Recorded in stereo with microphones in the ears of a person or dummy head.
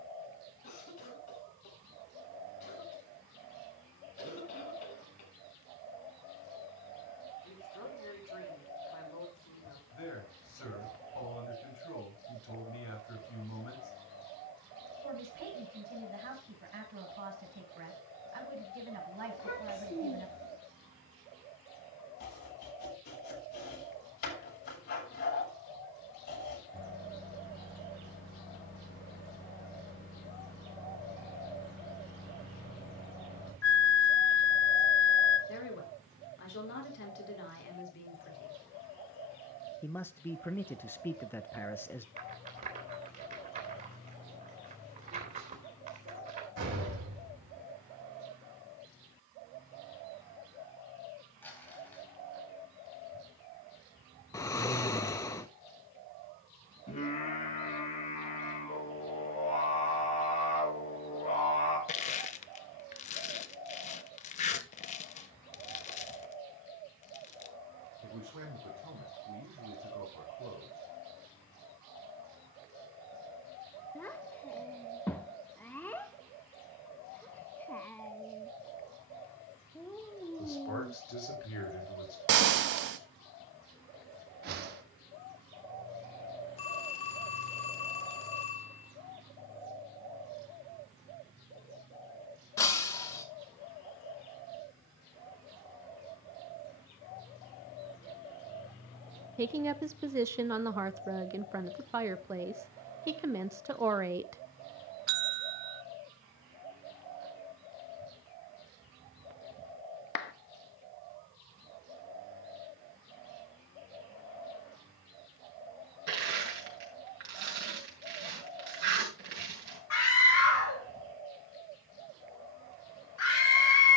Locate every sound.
0.6 s a cough: 40° left (ahead or behind), 7.5 m
7.4 s a woman speaking: 80° left, 5.5 m
9.9 s a man speaking: 85° left, 5.5 m
15.0 s a woman speaking: 45° right (ahead or behind), 6 m
19.3 s a child speaking: 75° left (ahead or behind), 6.5 m
22.2 s chopping: 55° left (ahead or behind), 7.5 m
26.7 s a microwave: 45° left (ahead or behind), 8 m
33.6 s a flute: 75° left (ahead or behind), 1.1 m
35.5 s a woman speaking: 60° left (ahead or behind), 4 m
39.8 s a man speaking: 10° left (ahead or behind), 0.6 m
42.2 s a rattle: 40° right (ahead or behind), 2.5 m
46.6 s an explosion: 70° right (ahead or behind), 3 m
51.4 s crumpling: 10° left (ahead or behind), 5 m
54.3 s snoring: 15° left (ahead or behind), 0.7 m
56.9 s singing: 40° left (ahead or behind), 5.5 m
61.9 s crushing: 40° left (ahead or behind), 1.0 m
68.0 s a man speaking: 85° right, 3.5 m
74.0 s a child speaking: 10° left (ahead or behind), 0.7 m
80.4 s a man speaking: 75° left (ahead or behind), 4.5 m
82.3 s frying: 55° right (ahead or behind), 0.9 m
84.4 s a whoosh: 50° right (ahead or behind), 1.6 m
86.6 s a phone ringing: 30° left (ahead or behind), 1.2 m
92.6 s breaking glass: 15° left (ahead or behind), 0.9 m
99.4 s a woman speaking: 15° right (ahead or behind), 0.6 m
105.1 s a bell: 50° right (ahead or behind), 0.6 m
110.2 s a clap: 55° left (ahead or behind), 1.0 m
116.1 s crushing: 55° right (ahead or behind), 5.5 m
119.9 s a scream: 80° left, 6 m